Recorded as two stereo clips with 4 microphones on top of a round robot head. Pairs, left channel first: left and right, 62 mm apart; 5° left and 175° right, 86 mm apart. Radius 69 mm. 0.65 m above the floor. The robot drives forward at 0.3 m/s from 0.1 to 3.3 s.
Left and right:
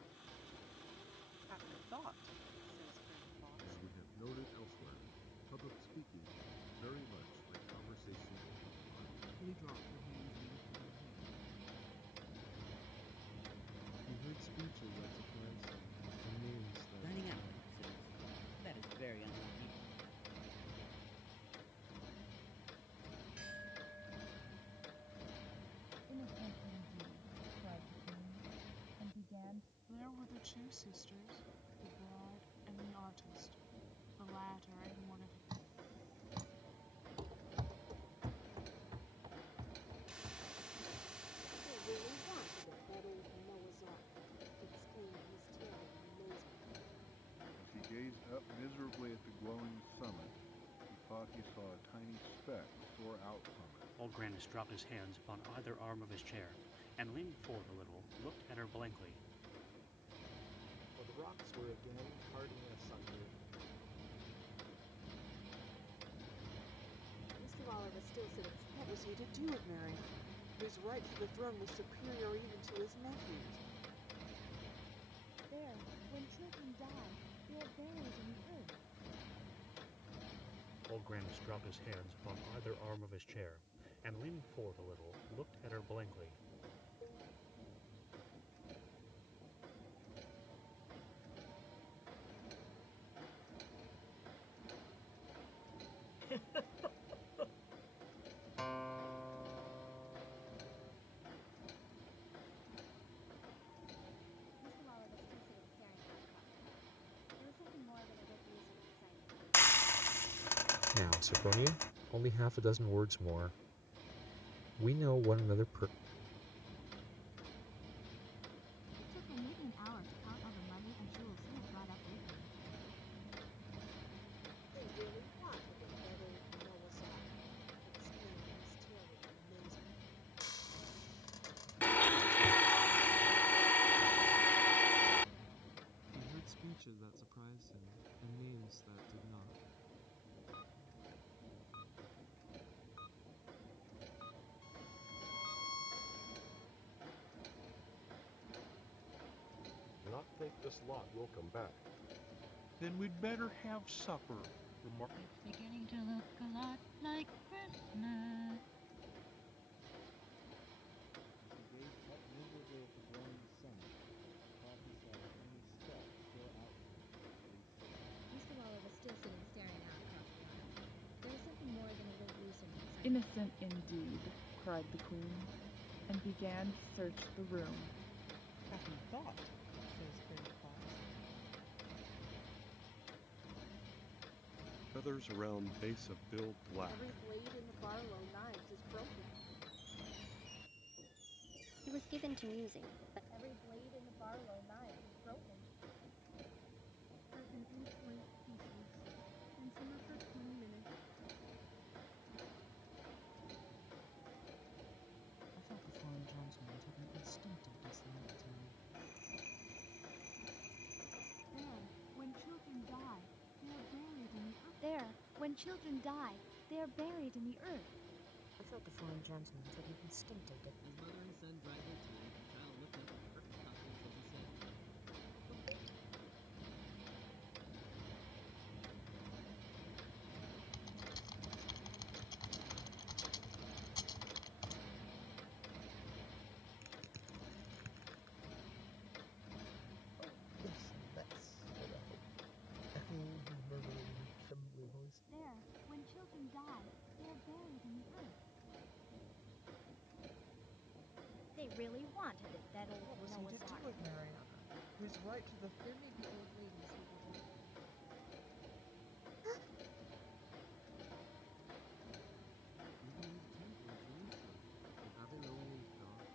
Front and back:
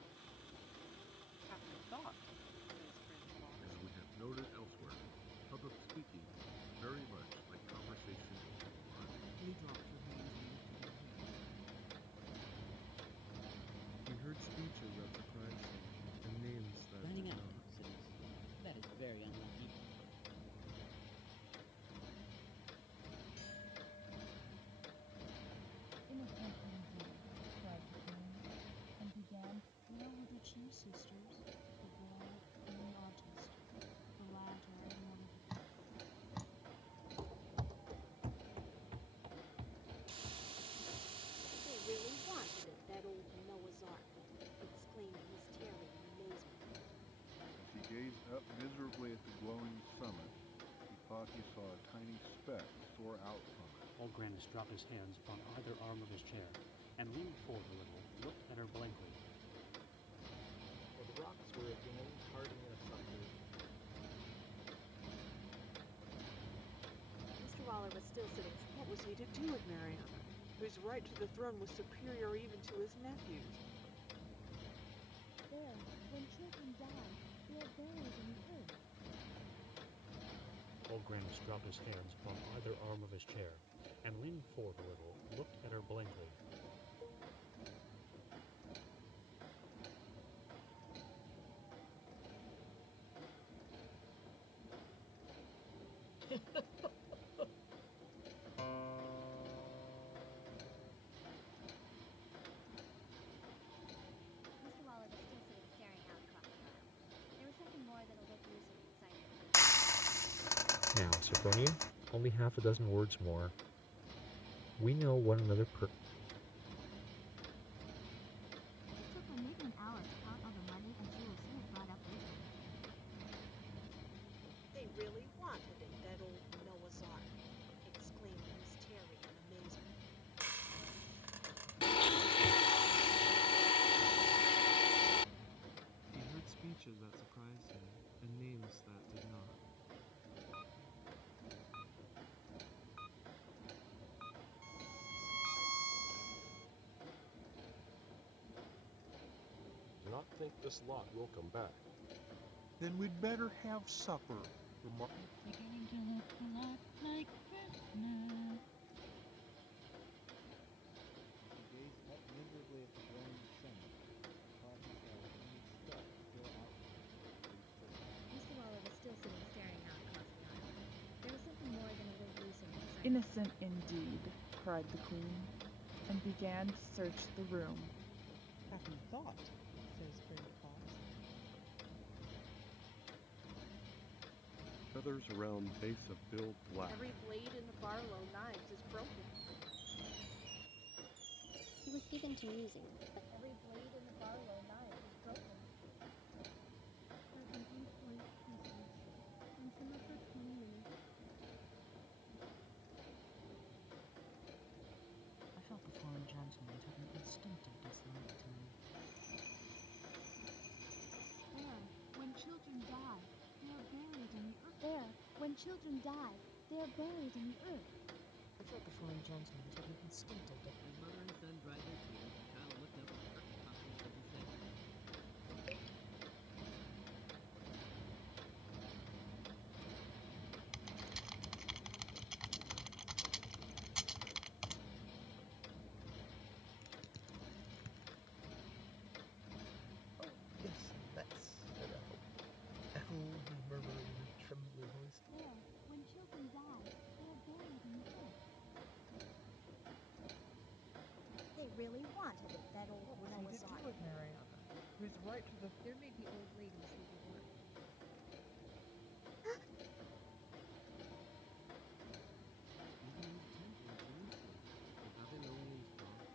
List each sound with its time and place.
1.5 s a woman speaking: 60° right; by 3.8 s 80° right
3.6 s a man speaking: 115° left
9.4 s a woman speaking: 175° left
14.1 s a man speaking: 120° left
17.0 s a man speaking: 35° left
23.4 s a clink: 20° right
26.1 s a woman speaking: 135° right
29.9 s a woman speaking: 10° right
35.5 s dripping: 85° right
37.2 s running footsteps: 110° right; by 41.0 s 140° right
40.1 s a hiss: 170° right
41.6 s a woman speaking: 85° left
47.6 s a man speaking: 55° left
54.0 s a man speaking: 5° left
61.0 s a man speaking: 75° right
67.4 s a woman speaking: 120° left
68.8 s a woman speaking: 80° right
75.5 s a woman speaking: 55° right
80.9 s a man speaking: straight behind
87.0 s a cowbell: 70° left
96.2 s a giggle: 35° left
98.6 s a guitar: straight ahead
104.6 s a woman speaking: 100° left
109.5 s frying: 50° left
110.9 s a man speaking: 65° right
119.0 s a woman speaking: 60° left
124.7 s a woman speaking: 90° left
130.4 s frying: 115° left
131.8 s a blender: 30° left
136.2 s a man speaking: 95° right
140.5 s a camera shutter: 90° left
144.6 s a violin: 115° left
150.0 s a man speaking: 160° left
152.8 s a man speaking: 155° left
155.2 s singing: 10° right
161.4 s a man speaking: 60° left
168.3 s a woman speaking: 115° right
173.0 s a woman speaking: 130° left
178.7 s a woman speaking: 45° left
184.9 s a man speaking: 15° left
186.9 s a woman speaking: 90° left
189.3 s a squeak: 175° left
191.9 s a woman speaking: 20° right
193.3 s a woman speaking: 165° left
197.3 s a woman speaking: 55° right
205.6 s a woman speaking: 80° left
208.9 s a bell: 40° left
211.5 s a woman speaking: 150° left
214.8 s a woman speaking: 20° right
218.6 s a woman speaking: 50° right
220.8 s a man speaking: 100° right
225.7 s dripping: 75° right
230.7 s typing on a keyboard: 100° left
236.8 s crushing: 50° right
240.2 s a man speaking: 100° left
245.3 s a woman speaking: 15° left
251.6 s a woman speaking: 35° left
253.1 s a woman speaking: 65° right
255.8 s a woman speaking: 90° right
259.4 s a gasp: 90° right
263.0 s a man speaking: 140° right